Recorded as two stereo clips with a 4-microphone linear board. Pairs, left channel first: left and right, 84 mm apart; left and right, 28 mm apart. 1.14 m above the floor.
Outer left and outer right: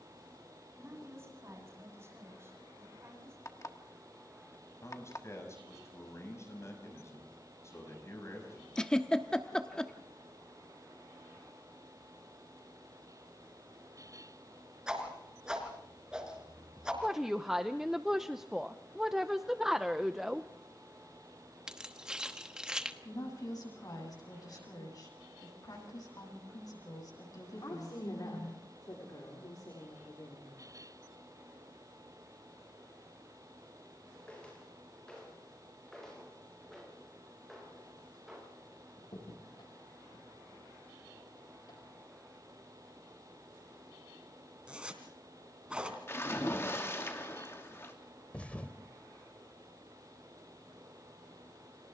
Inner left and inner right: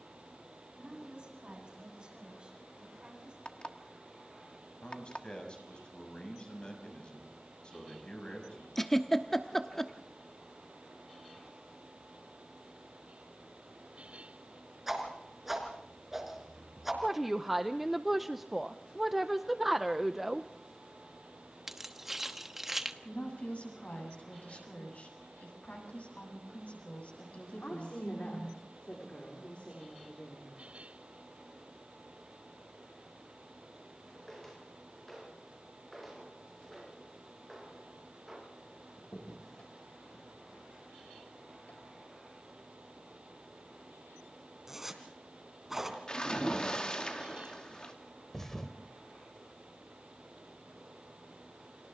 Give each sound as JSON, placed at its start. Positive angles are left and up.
{"t": 0.7, "sound": "a woman speaking", "side_deg": -30, "distance_m": 10.0}
{"t": 3.5, "sound": "an alarm clock", "side_deg": 40, "distance_m": 1.4}
{"t": 4.8, "sound": "a man speaking", "side_deg": 35, "distance_m": 6.0}
{"t": 8.8, "sound": "a giggle", "side_deg": 10, "distance_m": 1.1}
{"t": 14.9, "sound": "a whoosh", "side_deg": -10, "distance_m": 4.0}
{"t": 17.0, "sound": "a woman speaking", "side_deg": -5, "distance_m": 0.7}
{"t": 21.7, "sound": "keys jangling", "side_deg": -10, "distance_m": 1.2}
{"t": 23.0, "sound": "a woman speaking", "side_deg": 50, "distance_m": 7.5}
{"t": 27.6, "sound": "a woman speaking", "side_deg": 50, "distance_m": 4.0}
{"t": 34.3, "sound": "footsteps", "side_deg": 15, "distance_m": 9.5}
{"t": 39.0, "sound": "a crack", "side_deg": 70, "distance_m": 4.5}
{"t": 44.7, "sound": "a zipper", "side_deg": -15, "distance_m": 3.0}
{"t": 46.1, "sound": "a splash", "side_deg": 30, "distance_m": 2.5}
{"t": 48.3, "sound": "a thud", "side_deg": 15, "distance_m": 1.1}